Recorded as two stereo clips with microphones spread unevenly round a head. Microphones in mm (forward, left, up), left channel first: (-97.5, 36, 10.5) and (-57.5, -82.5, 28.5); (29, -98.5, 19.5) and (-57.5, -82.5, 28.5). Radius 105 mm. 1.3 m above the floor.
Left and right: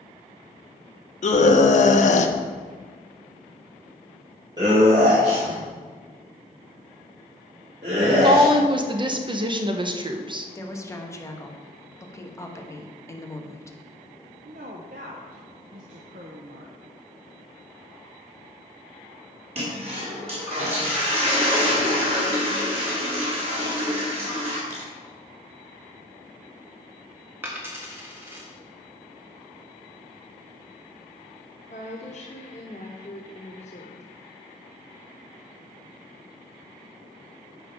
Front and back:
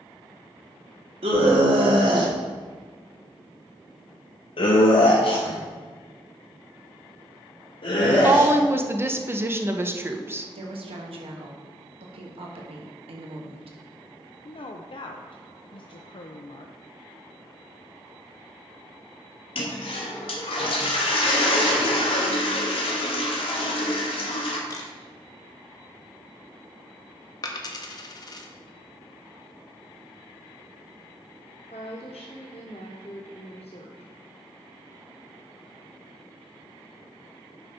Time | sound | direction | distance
1.2 | a scream | 125° left | 1.3 m
8.1 | a woman speaking | 125° right | 1.0 m
10.6 | a woman speaking | 175° left | 1.3 m
14.4 | a woman speaking | 30° right | 0.6 m
19.6 | a toilet flushing | 20° right | 1.5 m
24.7 | a camera shutter | 35° right | 1.2 m
27.4 | a dropped coin | 20° right | 0.7 m
31.7 | a woman speaking | 45° left | 0.9 m